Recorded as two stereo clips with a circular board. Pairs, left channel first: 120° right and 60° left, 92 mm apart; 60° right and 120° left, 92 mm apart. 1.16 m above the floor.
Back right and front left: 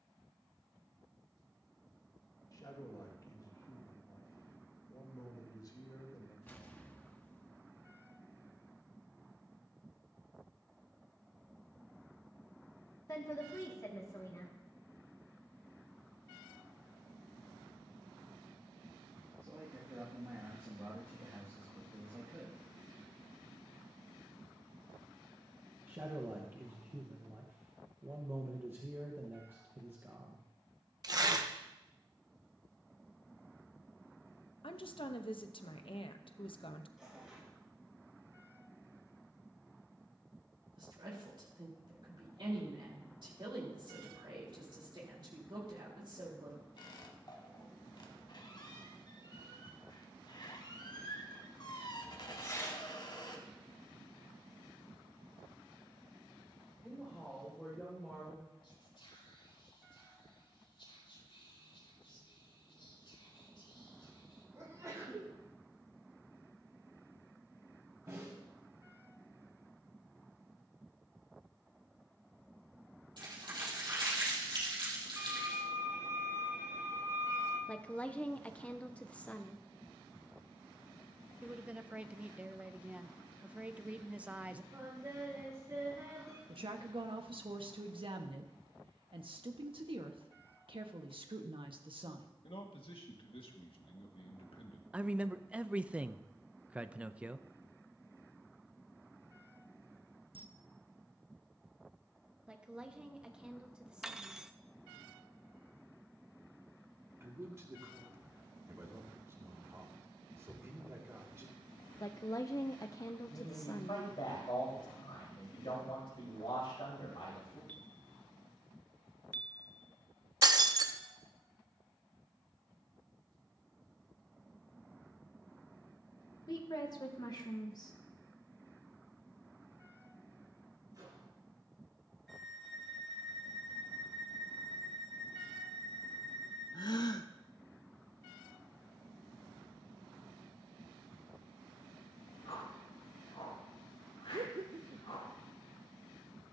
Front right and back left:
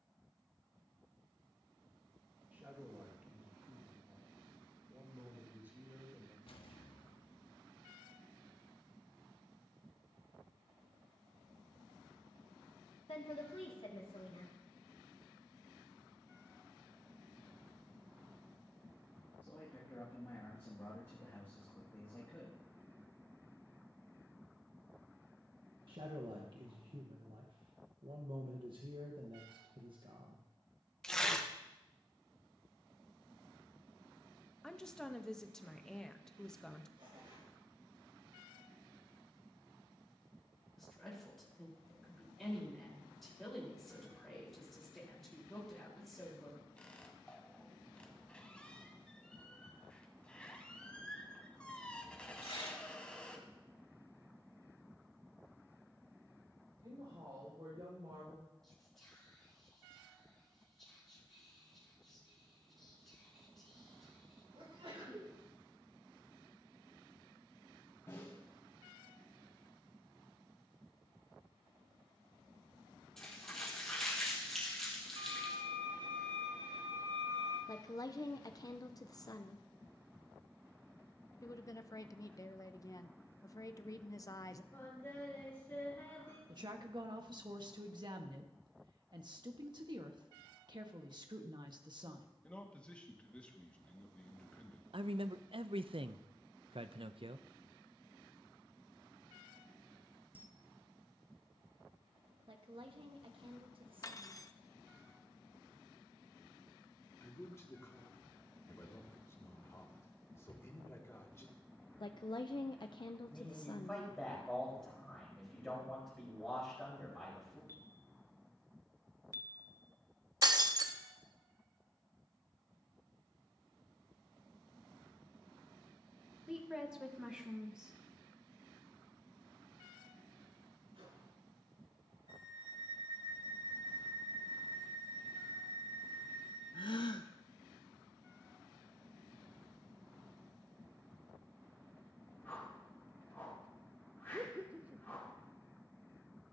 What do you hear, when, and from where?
2.5 s a man speaking: 170° right, 1.9 m
6.5 s an explosion: 50° right, 1.0 m
13.1 s a woman speaking: 65° right, 2 m
19.4 s a man speaking: 5° left, 2 m
25.9 s a man speaking: 125° left, 1.1 m
31.0 s tearing paper: 20° left, 1.0 m
34.6 s a woman speaking: 145° right, 0.8 m
37.0 s tearing paper: 145° left, 7.5 m
40.8 s a woman speaking: 30° left, 4 m
46.8 s a squeak: 135° right, 1.7 m
52.4 s tearing paper: 70° right, 3 m
56.8 s a woman speaking: 150° left, 5.5 m
58.6 s whispering: 145° right, 4.5 m
64.5 s a sneeze: 115° left, 7 m
68.1 s a snare drum: straight ahead, 5 m
73.2 s crumpling: 25° left, 5 m
75.2 s a violin: 120° left, 4 m
77.7 s a woman speaking: 50° right, 0.6 m
81.4 s a woman speaking: 15° right, 0.7 m
84.7 s singing: straight ahead, 4 m
86.5 s a woman speaking: 85° left, 1.3 m
92.4 s a man speaking: 135° right, 1.7 m
94.9 s a man speaking: 135° left, 0.5 m
100.3 s a camera shutter: 45° left, 0.9 m
102.5 s a woman speaking: 140° left, 1.3 m
104.0 s cutlery clinking: 20° right, 0.5 m
107.2 s a man speaking: straight ahead, 2 m
110.5 s a cupboard door: 60° right, 3 m
112.0 s a woman speaking: 80° right, 0.5 m
113.3 s a man speaking: 145° right, 4.5 m
117.7 s a bell: 170° left, 0.6 m
120.4 s breaking glass: 90° left, 0.7 m
126.5 s a woman speaking: 160° right, 1.2 m
130.9 s a microwave: 105° left, 7 m
132.3 s a flute: 35° right, 1.5 m
136.7 s a gasp: 85° right, 0.6 m
142.4 s a whoosh: 125° right, 2.5 m
144.3 s laughter: 45° left, 0.7 m